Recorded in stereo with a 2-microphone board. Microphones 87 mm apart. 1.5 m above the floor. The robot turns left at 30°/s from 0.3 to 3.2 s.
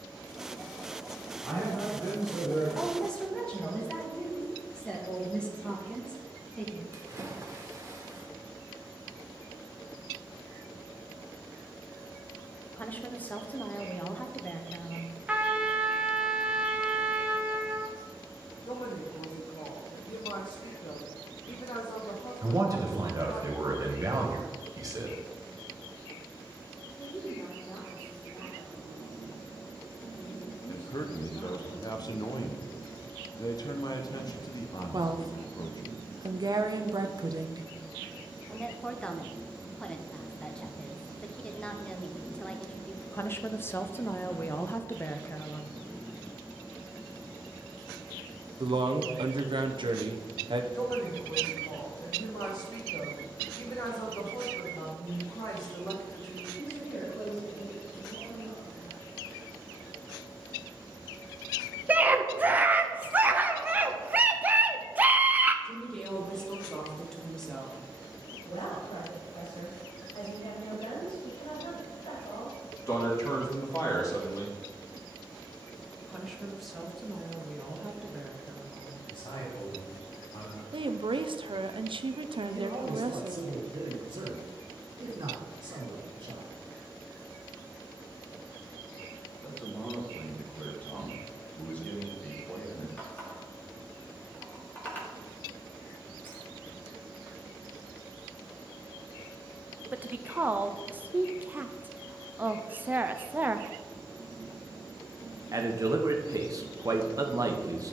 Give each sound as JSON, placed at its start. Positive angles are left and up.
{"t": 1.4, "sound": "a man speaking", "azimuth_deg": 165, "distance_m": 3.5}
{"t": 2.8, "sound": "a woman speaking", "side_deg": 0, "distance_m": 2.0}
{"t": 6.9, "sound": "a splash", "side_deg": -35, "distance_m": 1.4}
{"t": 12.7, "sound": "a woman speaking", "side_deg": 20, "distance_m": 0.9}
{"t": 15.3, "sound": "a trumpet", "side_deg": -10, "distance_m": 0.8}
{"t": 18.6, "sound": "a woman speaking", "side_deg": 55, "distance_m": 1.1}
{"t": 22.4, "sound": "a man speaking", "side_deg": -40, "distance_m": 1.7}
{"t": 27.0, "sound": "a woman speaking", "side_deg": 30, "distance_m": 3.5}
{"t": 30.7, "sound": "a man speaking", "side_deg": 50, "distance_m": 0.8}
{"t": 34.9, "sound": "a woman speaking", "side_deg": -50, "distance_m": 0.6}
{"t": 38.5, "sound": "a woman speaking", "side_deg": 10, "distance_m": 0.8}
{"t": 43.0, "sound": "a woman speaking", "side_deg": 25, "distance_m": 0.6}
{"t": 48.6, "sound": "a man speaking", "side_deg": -65, "distance_m": 0.8}
{"t": 50.7, "sound": "a woman speaking", "side_deg": 45, "distance_m": 2.5}
{"t": 56.6, "sound": "a woman speaking", "side_deg": 40, "distance_m": 2.5}
{"t": 61.9, "sound": "a scream", "side_deg": -20, "distance_m": 0.6}
{"t": 65.6, "sound": "a woman speaking", "side_deg": 10, "distance_m": 1.8}
{"t": 68.5, "sound": "a woman speaking", "side_deg": 70, "distance_m": 3.0}
{"t": 72.9, "sound": "a man speaking", "side_deg": 40, "distance_m": 2.0}
{"t": 76.0, "sound": "a woman speaking", "side_deg": 0, "distance_m": 1.5}
{"t": 79.1, "sound": "a man speaking", "side_deg": 70, "distance_m": 2.5}
{"t": 80.7, "sound": "a woman speaking", "side_deg": -75, "distance_m": 0.5}
{"t": 82.5, "sound": "a man speaking", "side_deg": -70, "distance_m": 1.7}
{"t": 89.4, "sound": "a man speaking", "side_deg": 15, "distance_m": 1.6}
{"t": 93.0, "sound": "a running tap", "side_deg": 20, "distance_m": 1.9}
{"t": 99.9, "sound": "a woman speaking", "side_deg": -20, "distance_m": 0.5}
{"t": 105.5, "sound": "a man speaking", "side_deg": -40, "distance_m": 1.0}